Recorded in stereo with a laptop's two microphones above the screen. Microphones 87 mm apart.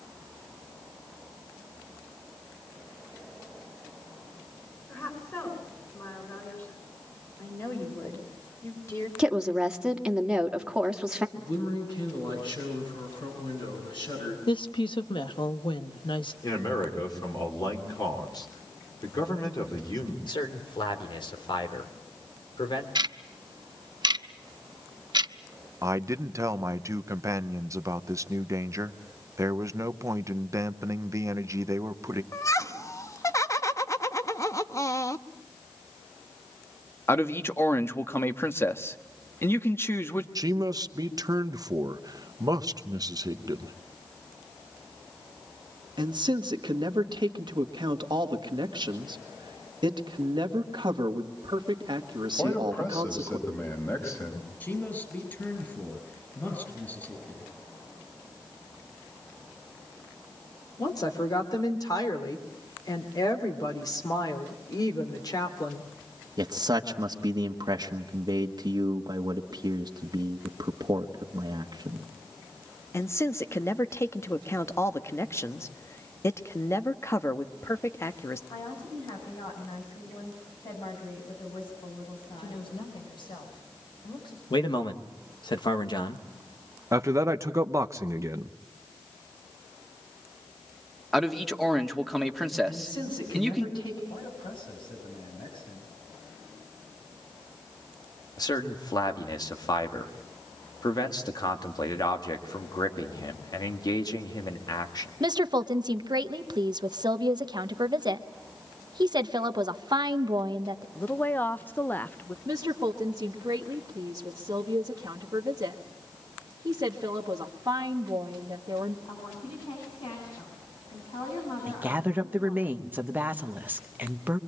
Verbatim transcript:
I know you would. You dear. Kit was arrested, and the note, of course, was found. Glimmering candlelight shone from her front window and shuddered. This piece of metal went nice. In America, from a like cause, the government of the Union. Certain flabbiness of fiber. Prevent. I didn't tell my two companions about this new danger. There was no point in dampening the energy they were putting. Out of each orange will come a princess, and you can choose which. She must be turned for, must Missus Higdon. And since it can never take into account all the connections, it can never cover with perfect accuracy Quite all the consequences. Said the man next to him. She must be turned for, must Missus Higdon. Once I forgot them entirely, and everybody smiled, even the chaplain. Yet such must be the impression conveyed to you by what appears to be the purport of my action. And since it can never take into account all the connections, it can never cover with perfect accuracy. I often have forgotten my sweet one, said Marguerite with a wistful little sigh. She knows nothing herself. Looks... Wait a moment, said Farmer John. After that I took up boxing again. Out of each orange will come a princess, and, and, and you can take quite a princess, said the man next to him. A certain flabbiness of fiber prevents the contemplated object from gripping him and engaging him in action. Mister Fulton seemed greatly pleased with Sylvia's account of her visit. He said Philip was a fine boy and that the little way off to the left with Mister Fulton seemed greatly pleased with Sylvia's account of her visit. He said Philip was a fine boy and that there were... I want you to take a sketch and tell your mother... They gathered up the remains of the basilisk and burnt...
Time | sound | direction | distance
4.9 | a woman speaking | 30° left (ahead or behind) | 9.5 m
7.4 | a woman speaking | 40° left (ahead or behind) | 4 m
9.2 | a woman speaking | 10° right (ahead or behind) | 2.0 m
11.4 | a man speaking | 70° left (ahead or behind) | 10 m
14.5 | a woman speaking | 80° left | 1.3 m
16.4 | a man speaking | 55° left (ahead or behind) | 3.5 m
20.2 | a man speaking | 70° left (ahead or behind) | 3.5 m
22.9 | ticking | 60° right (ahead or behind) | 0.7 m
25.8 | a man speaking | 40° right (ahead or behind) | 0.9 m
32.3 | laughter | 40° left (ahead or behind) | 1.2 m
37.1 | a man speaking | 30° left (ahead or behind) | 1.3 m
40.4 | a man speaking | 50° right (ahead or behind) | 0.9 m
46.0 | a man speaking | 65° right (ahead or behind) | 1.9 m
52.4 | a man speaking | 30° left (ahead or behind) | 5 m
54.6 | a man speaking | 20° left (ahead or behind) | 7.5 m
60.8 | a woman speaking | 50° left (ahead or behind) | 2.5 m
66.4 | a man speaking | 55° right (ahead or behind) | 1.3 m
72.9 | a man speaking | 35° left (ahead or behind) | 1.2 m
78.5 | a woman speaking | 65° left (ahead or behind) | 7.5 m
82.4 | a woman speaking | 75° left (ahead or behind) | 6 m
84.5 | a man speaking | 65° left (ahead or behind) | 1.5 m
86.9 | a man speaking | 35° right (ahead or behind) | 0.5 m
91.1 | a man speaking | centre (ahead or behind) | 1.8 m
92.7 | a man speaking | 65° left (ahead or behind) | 8 m
94.1 | a man speaking | 85° left | 7.5 m
98.4 | a man speaking | 55° left (ahead or behind) | 1.7 m
105.2 | a woman speaking | 60° right (ahead or behind) | 1.0 m
111.0 | a woman speaking | 20° left (ahead or behind) | 0.8 m
112.5 | a woman speaking | 50° right (ahead or behind) | 1.7 m
119.0 | a woman speaking | 65° left (ahead or behind) | 9 m
121.7 | a woman speaking | 20° right (ahead or behind) | 0.9 m